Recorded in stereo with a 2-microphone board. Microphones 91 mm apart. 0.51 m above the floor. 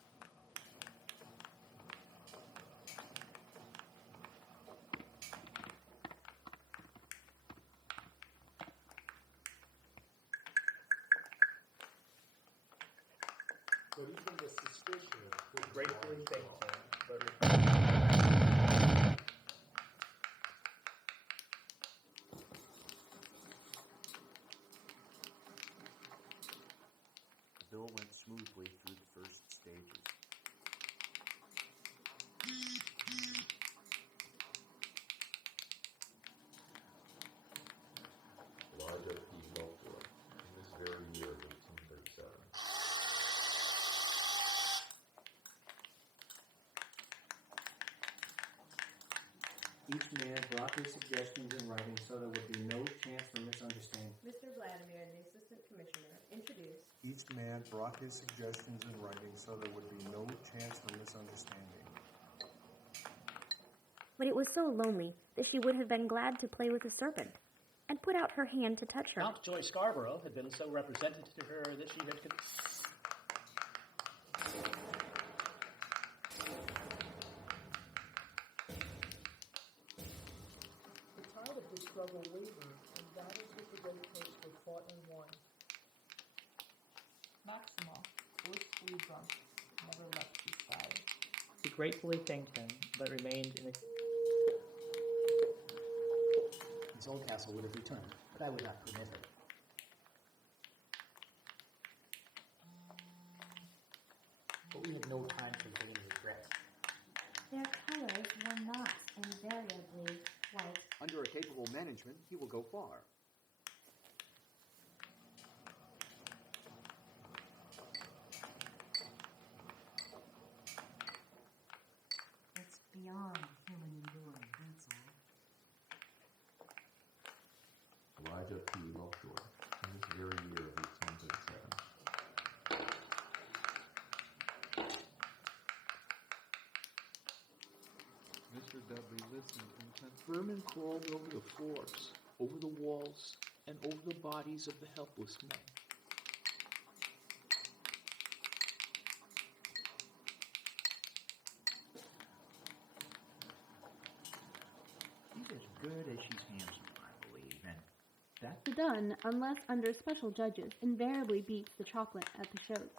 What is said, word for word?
But even the suspicion was greatly thankful, but the bill went smoothly through the first stages. Elijah P. Melchior, in this very year of eighteen thirty-seven. Each man brought his suggestions in writing so there would be no chance for misunderstanding. Mister Vladimir, the Assistant Commissioner, introduced. Each man brought his suggestions in writing so there would be no chance for misunderstanding. But it was so lonely that she would have been glad to play with a serpent and put out her hand to touch her. Mountjoy Scarborough had been so represented to her that she had... Con- struggle wavered, and battles with the redcoats were fought and won. Maxima, blissfully drunk, never left his side. She gratefully thanked him, but remained in a... Miss Oldcastle would have returned, but I would not permit her. But we had no time for vain regret. Their colors were not invariably white. Under a capable management, he will go far. It's beyond human enduring, that's all. Elijah P. Melchior, in this very year of eighteen thirty-seven. Mister Dudley listened intent. Vermin crawled over the floors, over the walls, and over the bodies of the helpless men. She's as good as she's handsome, I believe, and that's the done, unless under special judges, invariably beats the chocolate at the shows.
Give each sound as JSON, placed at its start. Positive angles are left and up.
{"t": 4.9, "sound": "typing on a keyboard", "side_deg": 60, "distance_m": 0.9}
{"t": 10.3, "sound": "tapping", "side_deg": -40, "distance_m": 1.1}
{"t": 14.0, "sound": "a man speaking", "side_deg": 70, "distance_m": 7.5}
{"t": 15.6, "sound": "a man speaking", "side_deg": -15, "distance_m": 9.0}
{"t": 17.4, "sound": "an explosion", "side_deg": -10, "distance_m": 0.6}
{"t": 22.3, "sound": "writing", "side_deg": 80, "distance_m": 8.0}
{"t": 27.6, "sound": "a man speaking", "side_deg": -25, "distance_m": 1.9}
{"t": 32.4, "sound": "a phone buzzing", "side_deg": -10, "distance_m": 4.5}
{"t": 38.7, "sound": "a man speaking", "side_deg": 80, "distance_m": 8.0}
{"t": 42.5, "sound": "a drill", "side_deg": -50, "distance_m": 4.0}
{"t": 44.9, "sound": "cutlery clinking", "side_deg": 70, "distance_m": 5.0}
{"t": 49.9, "sound": "a man speaking", "side_deg": -5, "distance_m": 7.5}
{"t": 54.2, "sound": "a woman speaking", "side_deg": -5, "distance_m": 9.0}
{"t": 57.0, "sound": "a man speaking", "side_deg": -35, "distance_m": 3.0}
{"t": 62.4, "sound": "a clink", "side_deg": -55, "distance_m": 0.8}
{"t": 64.2, "sound": "a woman speaking", "side_deg": -20, "distance_m": 0.7}
{"t": 69.2, "sound": "a man speaking", "side_deg": 55, "distance_m": 2.0}
{"t": 72.4, "sound": "writing", "side_deg": 85, "distance_m": 9.0}
{"t": 74.4, "sound": "an explosion", "side_deg": 5, "distance_m": 9.0}
{"t": 81.2, "sound": "a woman speaking", "side_deg": 65, "distance_m": 2.0}
{"t": 87.4, "sound": "a woman speaking", "side_deg": 75, "distance_m": 3.0}
{"t": 91.6, "sound": "a man speaking", "side_deg": 15, "distance_m": 1.0}
{"t": 93.8, "sound": "an alarm", "side_deg": 0, "distance_m": 8.0}
{"t": 96.9, "sound": "a man speaking", "side_deg": -40, "distance_m": 3.5}
{"t": 102.6, "sound": "a phone buzzing", "side_deg": -75, "distance_m": 5.0}
{"t": 104.7, "sound": "a man speaking", "side_deg": -50, "distance_m": 3.0}
{"t": 107.5, "sound": "a woman speaking", "side_deg": 20, "distance_m": 4.0}
{"t": 111.0, "sound": "a man speaking", "side_deg": 40, "distance_m": 1.3}
{"t": 117.9, "sound": "a clink", "side_deg": 40, "distance_m": 5.0}
{"t": 122.5, "sound": "a woman speaking", "side_deg": 30, "distance_m": 3.5}
{"t": 128.2, "sound": "a man speaking", "side_deg": 65, "distance_m": 2.5}
{"t": 132.7, "sound": "a dropped coin", "side_deg": 70, "distance_m": 9.0}
{"t": 138.5, "sound": "a man speaking", "side_deg": 10, "distance_m": 1.3}
{"t": 140.3, "sound": "a woman speaking", "side_deg": 10, "distance_m": 1.3}
{"t": 146.5, "sound": "a clink", "side_deg": 35, "distance_m": 3.0}
{"t": 151.9, "sound": "a snare drum", "side_deg": -5, "distance_m": 7.5}
{"t": 155.3, "sound": "a man speaking", "side_deg": 20, "distance_m": 3.0}
{"t": 158.7, "sound": "a woman speaking", "side_deg": 15, "distance_m": 0.7}